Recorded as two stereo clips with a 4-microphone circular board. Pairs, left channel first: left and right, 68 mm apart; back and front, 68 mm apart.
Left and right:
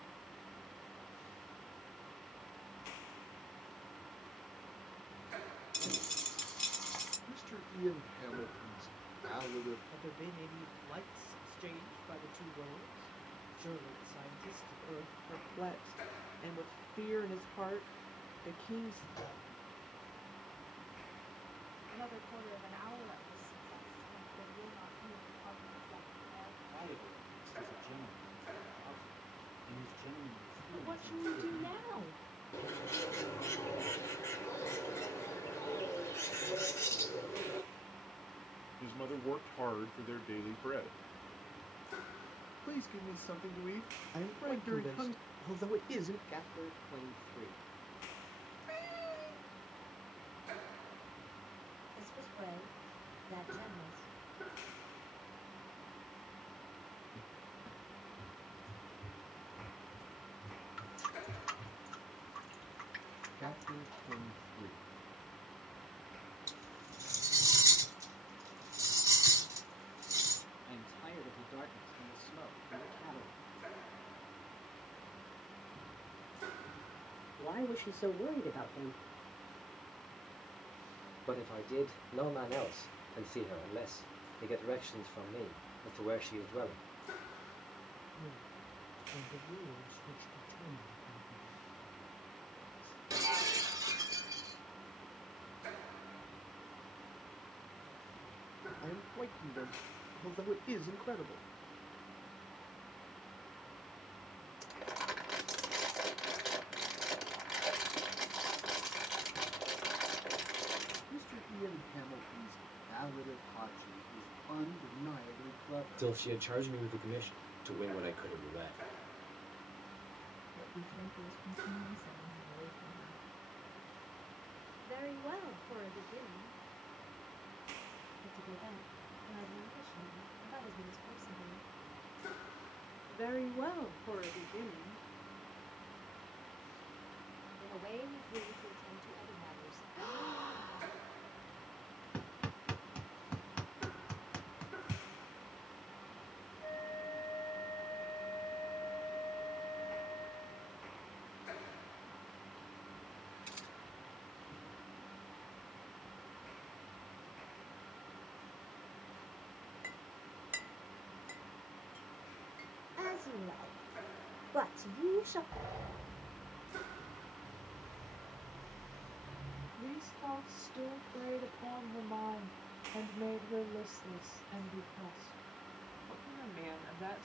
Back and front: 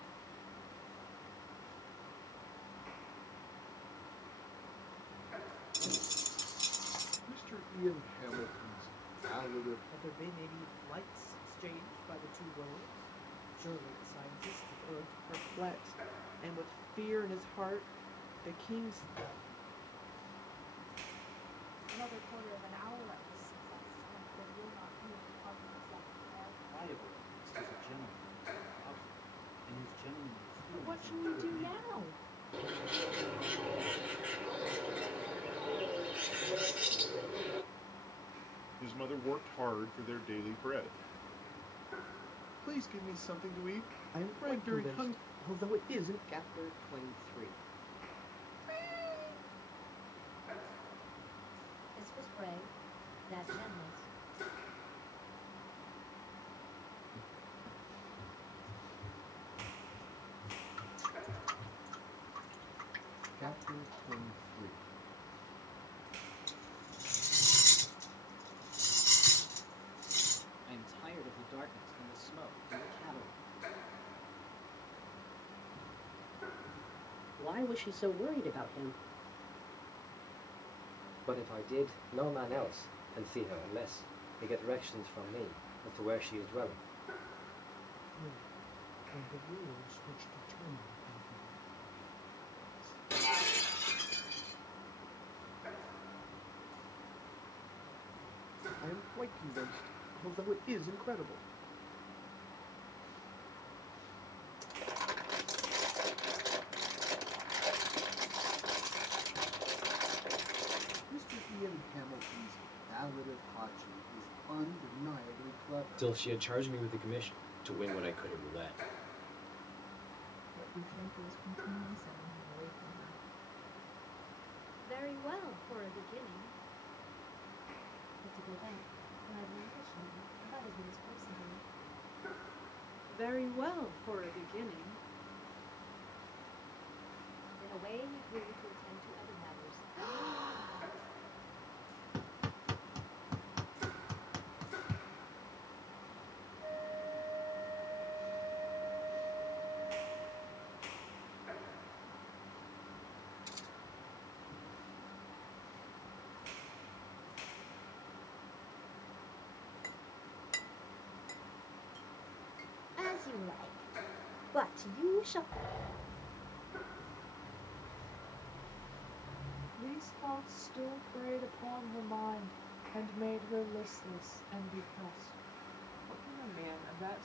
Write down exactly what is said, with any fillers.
Mister Ian Hamilton's Ballad of... Have there been any lights exchanged by the two worlds? Surely the scientists of Earth perplexed, and with fear in his heart, the king's... Another quarter of an hour at this success, and there will not be any particles left in the air. Iowa is a gentleman, and his gentleman is... But what shall we do now? His mother worked hard for their daily bread. Please give me something to eat. I'm quite convinced, although it isn't chapter twenty-three. This was brave, that generous. Chapter twenty-three. I am tired of the darkness and the smoke and the cattle. Why was she so worried about him? But if I did, no man else can see her unless they get directions from me as to where she is dwelling. Hmm. And the rules which determine I am quite convinced, although it is incredible. Mister Ian Hamilton's Ballad of Hachi is undeniably clever. Still, she had charged me with the commission to win what I could at roulette. What do you think was continually sending him away from her? Very well for a beginning. But to go back, when I've noticed him, that is Miss Pixie. Very well for a beginning. In a way, he flew to attend to other matters. But you shall... These thoughts still preyed upon her mind, and made her listless and depressed. What can a man of that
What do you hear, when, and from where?
5.7 s a dropped coin: 170° left, 1.3 m
7.3 s a man speaking: 175° right, 0.9 m
9.9 s a man speaking: 150° right, 1.0 m
15.3 s a woman speaking: 60° left, 0.9 m
19.2 s a gunshot: 120° left, 0.9 m
21.9 s a woman speaking: 30° right, 2 m
26.7 s a man speaking: 135° right, 1.7 m
30.7 s a woman speaking: 40° right, 1.0 m
32.5 s a bird: 60° left, 1.3 m
38.8 s a man speaking: 115° left, 0.8 m
44.1 s a man speaking: 5° left, 0.8 m
46.3 s a man speaking: 115° left, 0.8 m
48.4 s a cat meowing: straight ahead, 2.5 m
52.0 s a woman speaking: 70° right, 1.7 m
57.1 s a cupboard door: 5° right, 2 m
60.8 s a running tap: 5° right, 2 m
63.4 s a man speaking: 30° right, 2.0 m
66.5 s cutlery clinking: 130° right, 1.8 m
70.7 s a man speaking: 90° left, 1.0 m
77.4 s a woman speaking: 95° left, 0.9 m
81.3 s a man speaking: 40° left, 1.2 m
88.2 s a man speaking: 120° left, 1.2 m
93.1 s breaking glass: 130° right, 1.6 m
98.8 s a man speaking: 45° left, 0.9 m
104.6 s crumpling: 5° right, 2.5 m
111.1 s a man speaking: 35° left, 2.5 m
116.0 s a man speaking: 70° right, 1.4 m
120.5 s a woman speaking: 40° left, 2.5 m
124.8 s a woman speaking: 120° right, 1.1 m
128.2 s a woman speaking: 20° right, 2 m
133.1 s a woman speaking: 100° left, 1.0 m
137.6 s a woman speaking: 165° right, 0.9 m
139.9 s a gasp: 30° left, 2 m
142.1 s hammering: 15° left, 1.4 m
146.6 s a flute: 30° left, 3 m
153.5 s a camera shutter: 15° left, 3 m
159.8 s a clink: 150° right, 1.1 m
163.0 s a woman speaking: 110° right, 0.9 m
165.5 s a sliding door: 125° right, 2 m
169.8 s a woman speaking: 135° right, 1.3 m
176.1 s a woman speaking: 10° right, 2.5 m